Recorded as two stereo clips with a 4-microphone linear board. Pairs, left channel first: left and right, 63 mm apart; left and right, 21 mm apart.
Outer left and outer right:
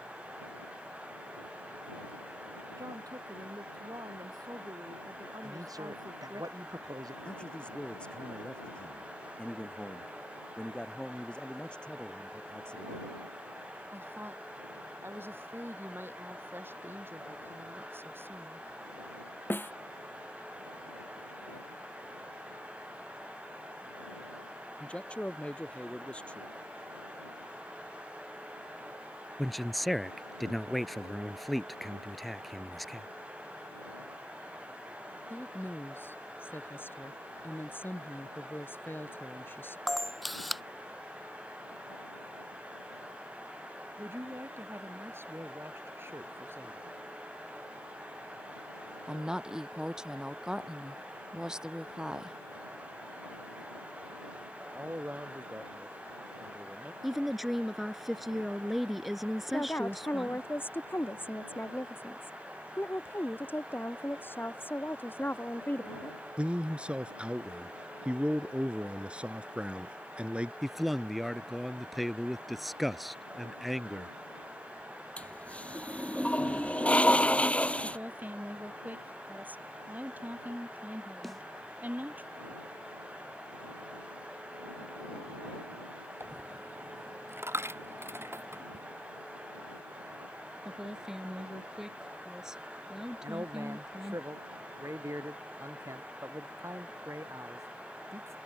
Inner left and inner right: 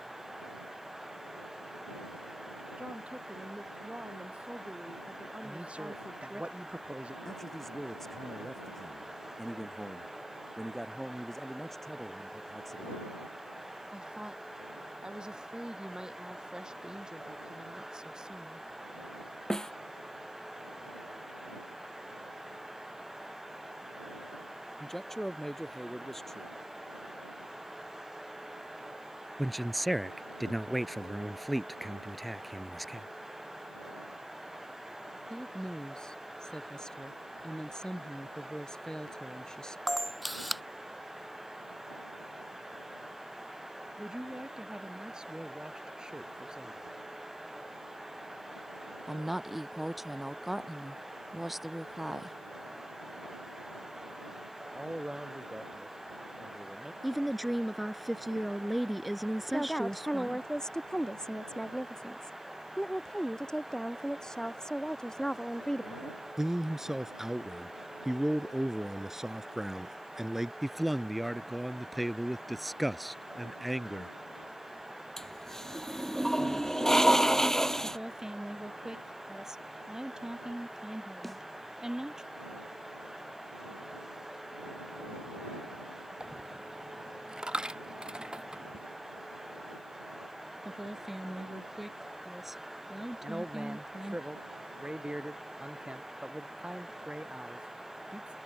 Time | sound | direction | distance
2.8 | a woman speaking | 75° right (ahead or behind) | ?
5.4 | a man speaking | 85° right | ?
7.2 | a man speaking | 15° left (ahead or behind) | ?
13.9 | a woman speaking | 35° right (ahead or behind) | ?
19.5 | a snare drum | 35° left (ahead or behind) | ?
24.8 | a man speaking | 20° left (ahead or behind) | ?
29.4 | a man speaking | centre (ahead or behind) | ?
35.3 | a woman speaking | 35° left (ahead or behind) | ?
39.9 | a camera shutter | centre (ahead or behind) | ?
44.0 | a woman speaking | 40° right (ahead or behind) | ?
49.1 | a woman speaking | 10° right (ahead or behind) | ?
54.8 | a man speaking | 30° right (ahead or behind) | ?
57.0 | a woman speaking | centre (ahead or behind) | ?
59.5 | a woman speaking | 35° left (ahead or behind) | ?
66.4 | a man speaking | 20° right (ahead or behind) | ?
70.6 | a man speaking | centre (ahead or behind) | ?
75.2 | a toilet flushing | 20° left (ahead or behind) | ?
77.8 | a woman speaking | 25° right (ahead or behind) | ?
81.2 | a snare drum | centre (ahead or behind) | ?
86.2 | a dropped coin | 40° right (ahead or behind) | ?
90.7 | a woman speaking | 10° right (ahead or behind) | ?
93.2 | a man speaking | 50° right (ahead or behind) | ?